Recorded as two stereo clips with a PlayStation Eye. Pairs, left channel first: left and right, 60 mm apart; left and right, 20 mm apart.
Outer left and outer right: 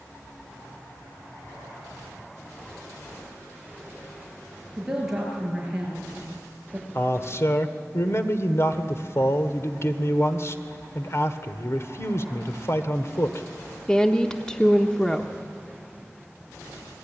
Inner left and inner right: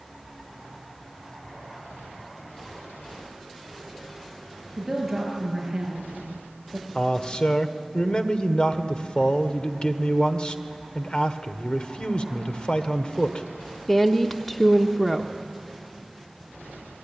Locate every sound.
4.8 s a woman speaking: 10° right (ahead or behind), 8.5 m
7.0 s a man speaking: 55° left (ahead or behind), 1.5 m
13.9 s a woman speaking: 15° left (ahead or behind), 1.2 m